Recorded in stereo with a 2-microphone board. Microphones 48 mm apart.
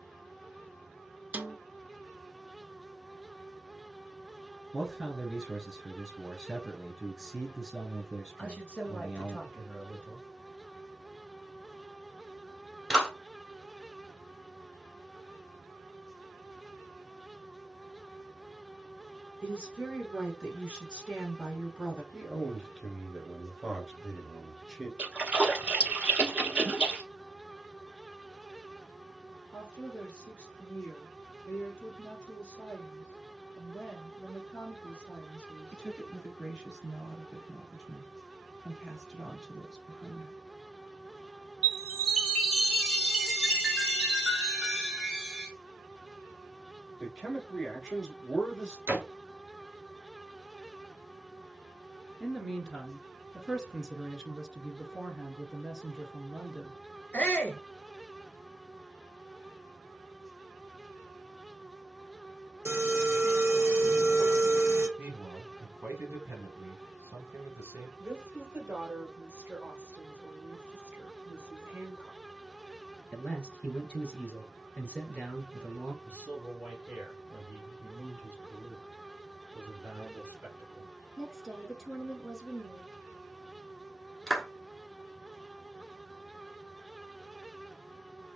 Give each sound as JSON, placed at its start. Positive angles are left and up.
{"t": 1.3, "sound": "a snare drum", "side_deg": -35, "distance_m": 0.5}
{"t": 4.7, "sound": "a man speaking", "side_deg": -5, "distance_m": 2.0}
{"t": 8.4, "sound": "a man speaking", "side_deg": 20, "distance_m": 1.7}
{"t": 12.9, "sound": "a clap", "side_deg": 5, "distance_m": 1.8}
{"t": 19.4, "sound": "a woman speaking", "side_deg": -15, "distance_m": 1.6}
{"t": 22.1, "sound": "a man speaking", "side_deg": -5, "distance_m": 1.4}
{"t": 25.0, "sound": "a splash", "side_deg": -25, "distance_m": 1.6}
{"t": 29.5, "sound": "a woman speaking", "side_deg": 15, "distance_m": 1.3}
{"t": 35.7, "sound": "a woman speaking", "side_deg": 10, "distance_m": 1.9}
{"t": 41.6, "sound": "a chime", "side_deg": -5, "distance_m": 1.5}
{"t": 47.0, "sound": "a man speaking", "side_deg": 10, "distance_m": 1.7}
{"t": 48.9, "sound": "a door slam", "side_deg": -45, "distance_m": 1.6}
{"t": 52.2, "sound": "a woman speaking", "side_deg": -5, "distance_m": 1.3}
{"t": 57.1, "sound": "a shout", "side_deg": 25, "distance_m": 1.1}
{"t": 62.6, "sound": "an alarm", "side_deg": -50, "distance_m": 1.2}
{"t": 65.0, "sound": "a man speaking", "side_deg": -55, "distance_m": 1.7}
{"t": 68.0, "sound": "a woman speaking", "side_deg": -45, "distance_m": 1.6}
{"t": 73.1, "sound": "a man speaking", "side_deg": 25, "distance_m": 1.8}
{"t": 76.0, "sound": "a man speaking", "side_deg": -40, "distance_m": 1.8}
{"t": 81.2, "sound": "a woman speaking", "side_deg": -5, "distance_m": 1.3}
{"t": 84.3, "sound": "a clap", "side_deg": 0, "distance_m": 0.9}